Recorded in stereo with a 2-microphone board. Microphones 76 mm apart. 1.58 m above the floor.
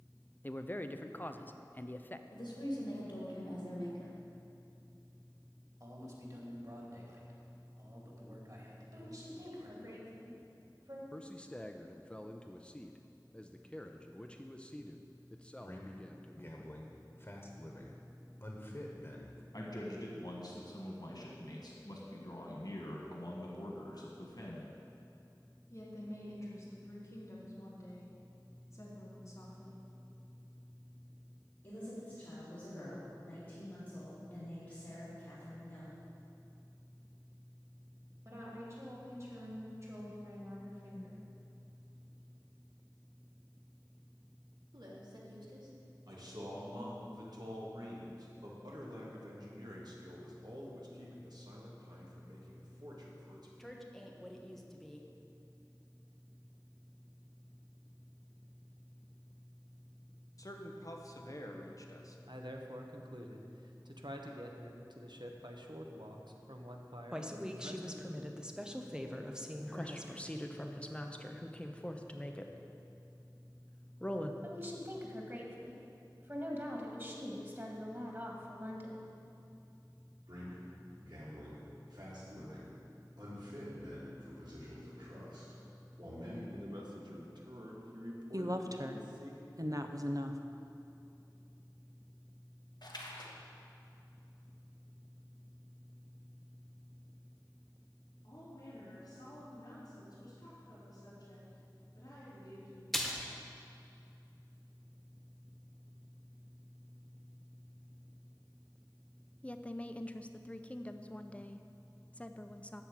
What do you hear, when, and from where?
0.4 s a man speaking: 25° left (ahead or behind), 0.6 m
2.3 s a woman speaking: 85° left, 3 m
5.8 s a man speaking: 50° right (ahead or behind), 2.5 m
8.9 s a woman speaking: 60° right (ahead or behind), 3 m
11.1 s a man speaking: 15° left (ahead or behind), 0.5 m
15.6 s a man speaking: 35° left (ahead or behind), 1.1 m
19.5 s a man speaking: 60° left (ahead or behind), 1.5 m
25.7 s a woman speaking: 45° left (ahead or behind), 1.8 m
31.6 s a woman speaking: 35° left (ahead or behind), 3.5 m
38.2 s a woman speaking: 40° right (ahead or behind), 3 m
44.7 s a woman speaking: 75° right (ahead or behind), 2.5 m
46.1 s a man speaking: 65° right (ahead or behind), 2.5 m
48.6 s a man speaking: 65° right (ahead or behind), 1.8 m
53.6 s a woman speaking: 5° left (ahead or behind), 1.2 m
60.4 s a man speaking: 50° left (ahead or behind), 1.1 m
62.3 s a man speaking: 80° right, 1.1 m
67.1 s a woman speaking: 10° right (ahead or behind), 0.9 m
69.7 s a woman speaking: 15° left (ahead or behind), 0.9 m
74.4 s a woman speaking: 35° right (ahead or behind), 1.7 m
80.3 s a man speaking: 75° right (ahead or behind), 4 m
86.5 s a man speaking: 75° right (ahead or behind), 1.9 m
88.3 s a woman speaking: 50° right (ahead or behind), 0.7 m
92.8 s a splash: 70° left (ahead or behind), 1.2 m
98.2 s a woman speaking: 55° left (ahead or behind), 4 m
102.9 s a splash: centre (ahead or behind), 1.0 m
109.4 s a woman speaking: 15° left (ahead or behind), 0.5 m